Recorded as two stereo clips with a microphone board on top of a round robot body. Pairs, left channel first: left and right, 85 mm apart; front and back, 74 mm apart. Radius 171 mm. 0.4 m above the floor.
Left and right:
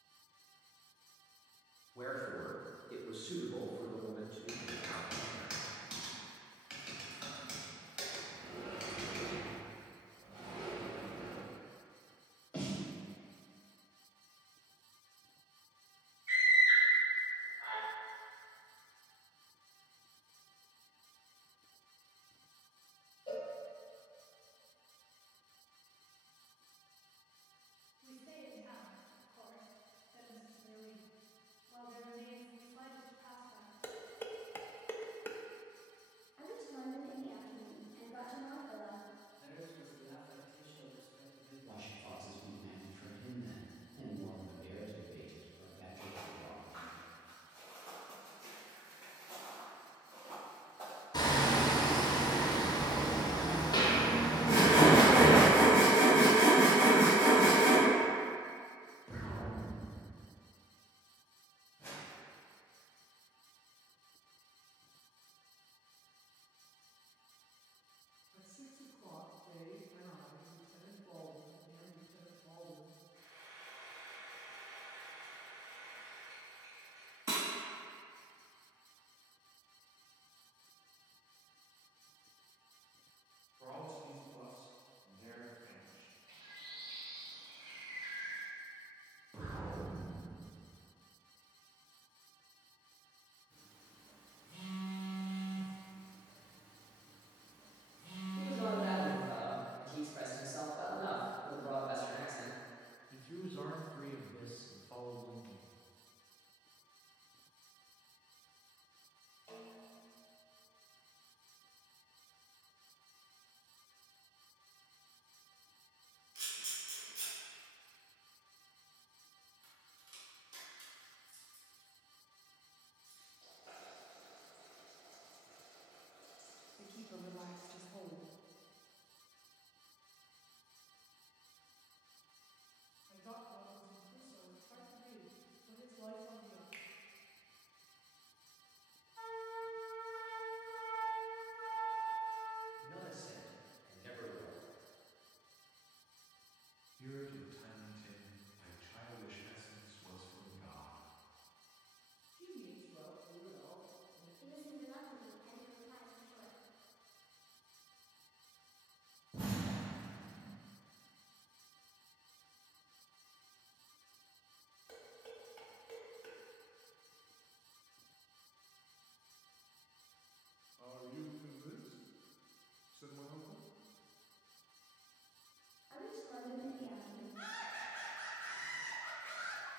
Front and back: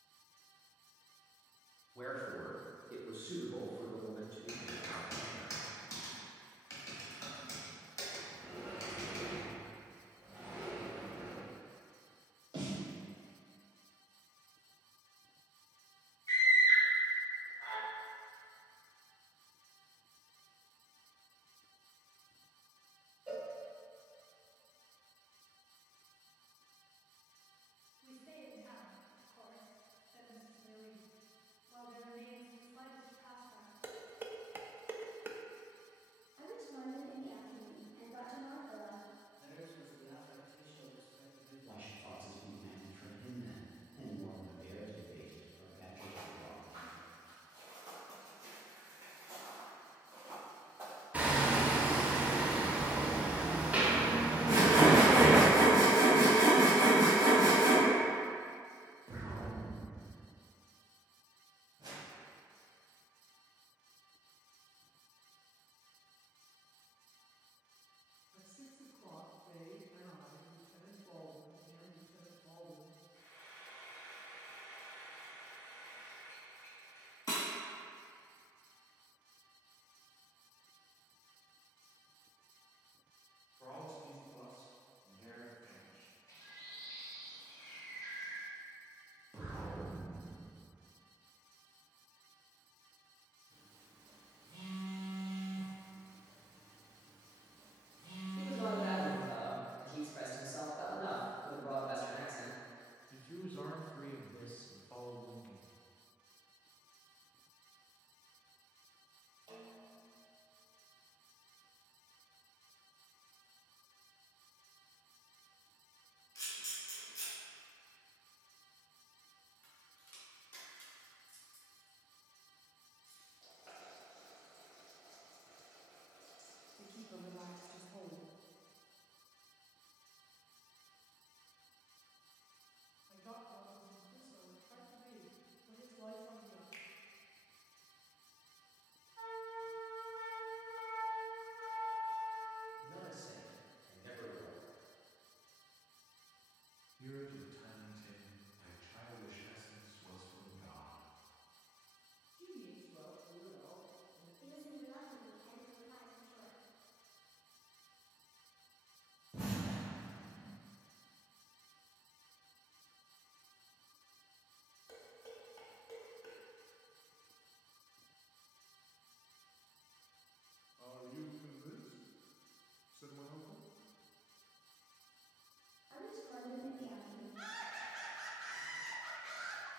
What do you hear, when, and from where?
1.9 s a man speaking: 65° left, 1.1 m; by 5.5 s 140° right, 2.5 m
4.5 s typing on a keyboard: 15° right, 1.4 m
8.2 s a sliding door: 115° right, 0.7 m
12.5 s a snare drum: 165° left, 0.6 m
16.3 s a scream: 35° right, 1.3 m
23.3 s a cowbell: 100° left, 0.7 m
28.0 s a woman speaking: 110° right, 1.9 m
33.8 s dishes clattering: 140° left, 0.5 m
36.4 s a woman speaking: 175° left, 1.8 m
39.4 s a man speaking: 150° left, 1.5 m
41.6 s a man speaking: 115° right, 1.8 m
46.0 s footsteps: 175° left, 1.6 m; by 51.0 s 115° right, 3 m
51.1 s hammering: 115° left, 0.7 m
54.5 s sawing: 150° right, 1.5 m
59.1 s an explosion: 165° left, 1.4 m
61.8 s a whoosh: 160° left, 1.2 m
68.3 s a woman speaking: 55° left, 1.6 m
73.1 s frying: 50° right, 1.1 m
77.3 s breaking glass: 35° right, 0.5 m
83.6 s a man speaking: 70° right, 2.0 m
86.3 s a bird: 50° right, 0.6 m
89.3 s an explosion: 140° right, 1.6 m
93.5 s a phone buzzing: 160° right, 1.2 m
98.4 s a man speaking: 45° right, 1.8 m
103.1 s a man speaking: 40° left, 0.8 m
109.5 s a snare drum: 155° left, 0.5 m
116.3 s a camera shutter: 45° right, 1.0 m
119.6 s a crack: 60° right, 1.6 m
121.3 s keys jangling: 60° right, 1.9 m
123.4 s boiling: 95° right, 1.8 m
126.8 s a woman speaking: 165° left, 0.8 m
133.1 s a woman speaking: 75° left, 1.2 m
136.7 s a finger snap: 25° right, 0.8 m
139.2 s a flute: 160° left, 1.2 m
142.8 s a man speaking: 170° left, 1.2 m
147.0 s a man speaking: 170° left, 1.5 m
152.3 s a woman speaking: 45° left, 1.4 m
154.4 s a woman speaking: 10° right, 1.1 m
159.3 s an explosion: 100° right, 1.7 m
164.9 s dishes clattering: 20° left, 1.1 m
170.8 s a man speaking: 30° right, 0.8 m
175.9 s a woman speaking: 170° left, 1.4 m
177.3 s laughter: 105° left, 1.0 m